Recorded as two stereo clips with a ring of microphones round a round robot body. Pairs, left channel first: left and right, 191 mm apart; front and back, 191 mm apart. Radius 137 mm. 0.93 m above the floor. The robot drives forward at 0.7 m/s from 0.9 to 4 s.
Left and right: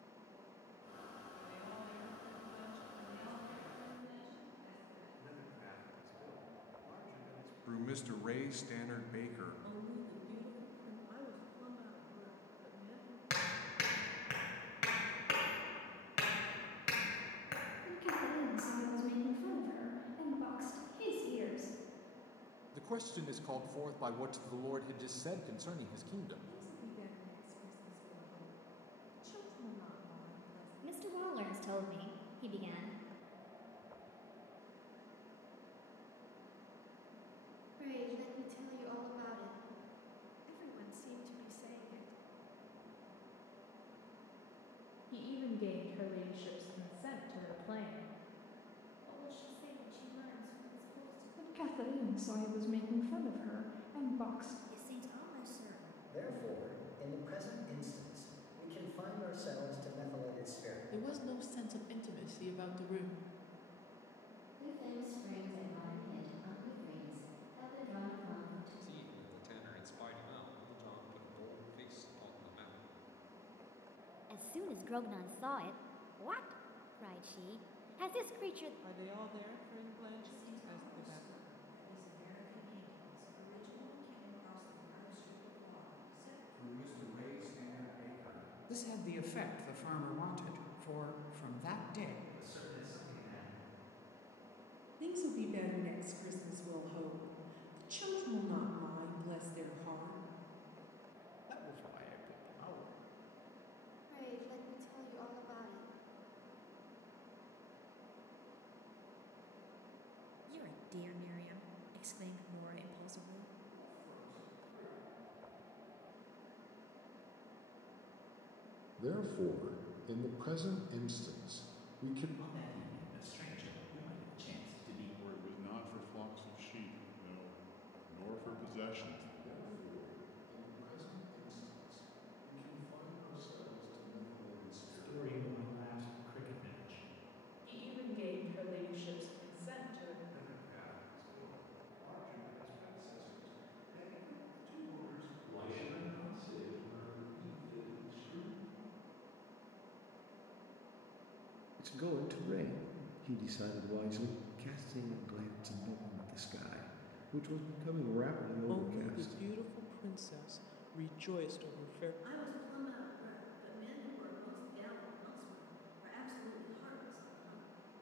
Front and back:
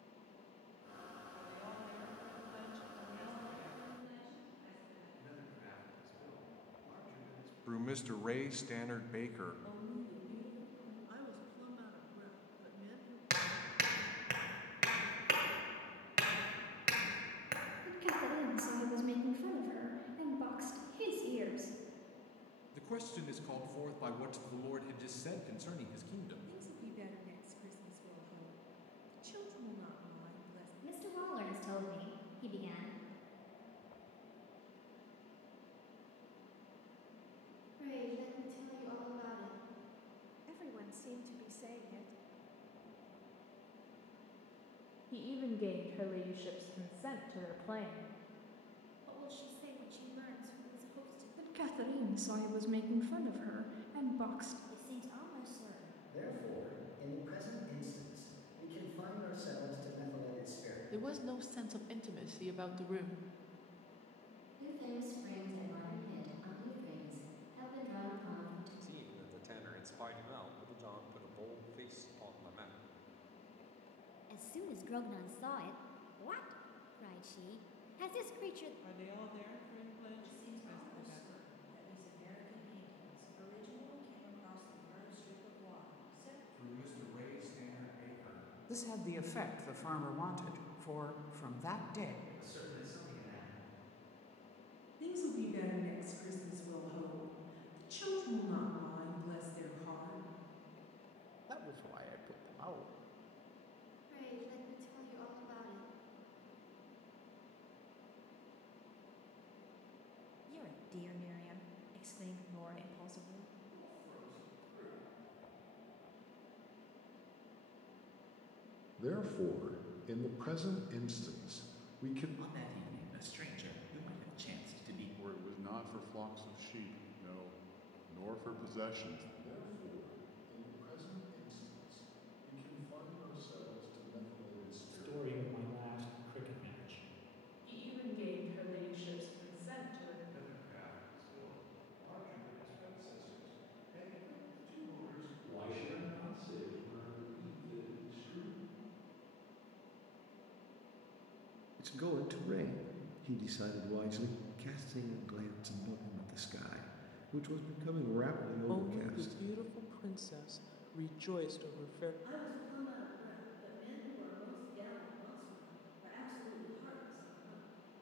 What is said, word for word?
Through Mister Ray Stannard Baker. The question is called forth by what the Lord had just said concerning his kingdom. Things will be better next Christmas for the whole. The children will not mind. Mister Waller has told me, he began. Ray, let me tell you all about it. Everyone seemed to be saying it. He even gained her ladyship's consent to her playing. What will she say when she learns who is host? But Kathleen saw I was making fun of her and boxed. Saint Elmo, sir. Therefore, in the present instance, we confine ourselves to methylated spirit. There was no sense of intimacy about the room. New things, springs, and modern hint, ugly things. Seeing that the tanner had spied him out, Little John put a bold face upon the matter. As soon as Grognon saw it, "What?" cried she. "Has this creature..." Are they all there, friend Blanche? It seems asked the backer. That these American paintings originally came across the large strip of water. Through Mister Ray Stannard Baker. This had the effect the farmer wanted, for from that day... Things will be better next Christmas, we'll hope. The children will not mind, bless their heart. That was why I put them out. Pray, let me tell you all about it. You're a dear, Miriam, exclaimed Nora impulsively. Therefore, in the present instance, we could... On that evening, a stranger, we might have chanced to be... For it was not for flocks of sheep, no, nor for possessions. Therefore, in the present instance, we confine ourselves to methylated spirit. Story of my last cricket match. He even gave her ladyship's consent to it. Why should I not say it's true? It's going to rain, he decided wisely, casting a glance above at the sky, which was becoming rapidly overcast. Only the beautiful princess rejoiced over fair... I was blown out of breath, but men who were most gallant once were absolutely heartless.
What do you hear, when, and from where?
1.3 s a woman speaking: 70° left, 3 m; by 3.9 s 105° left, 3 m
2.9 s a woman speaking: 105° right, 1.1 m; by 5.1 s 135° right, 1.5 m
5.2 s a man speaking: 15° left, 3.5 m
7.7 s a man speaking: 85° left, 0.8 m
9.6 s a woman speaking: 70° right, 1.5 m
11.1 s a woman speaking: 170° right, 1.1 m
13.3 s hammering: 145° left, 1.9 m
17.9 s a woman speaking: 140° left, 2 m
22.7 s a man speaking: 20° right, 0.9 m
26.5 s a woman speaking: 160° left, 1.0 m
30.8 s a woman speaking: 45° right, 1.0 m
37.8 s a woman speaking: 55° right, 1.9 m
40.5 s a woman speaking: 105° left, 1.6 m
45.1 s a woman speaking: 80° left, 0.9 m
49.1 s a woman speaking: 155° left, 1.5 m
51.4 s a woman speaking: 175° left, 0.9 m
54.7 s a woman speaking: 115° right, 1.0 m
56.1 s a man speaking: 15° left, 4.5 m
60.9 s a woman speaking: 100° left, 1.0 m
64.6 s a woman speaking: 165° right, 4 m
68.8 s a man speaking: 105° left, 1.3 m
74.3 s a woman speaking: 10° right, 0.6 m
78.8 s a woman speaking: 30° right, 0.7 m
80.2 s a woman speaking: 60° left, 3 m
86.5 s a man speaking: 50° left, 4 m
88.7 s a woman speaking: 75° left, 1.3 m
92.2 s a man speaking: 120° right, 2.5 m
95.0 s a woman speaking: 40° right, 2.0 m
101.5 s a man speaking: 120° left, 0.7 m
104.1 s a woman speaking: 15° left, 2.0 m
110.5 s a woman speaking: 85° right, 0.7 m
113.7 s a man speaking: 135° right, 3 m
119.0 s a man speaking: 100° right, 0.8 m
122.4 s a man speaking: 155° left, 1.3 m
125.2 s a man speaking: 120° left, 1.0 m
129.4 s a man speaking: 65° left, 5 m
134.9 s a man speaking: 125° left, 2.5 m
137.7 s a woman speaking: 15° left, 4.5 m
140.2 s a man speaking: 125° right, 3.5 m
145.4 s a man speaking: 120° right, 4.5 m
151.8 s a man speaking: 140° right, 0.6 m
158.7 s a woman speaking: 60° left, 0.7 m
162.2 s a woman speaking: 115° right, 1.9 m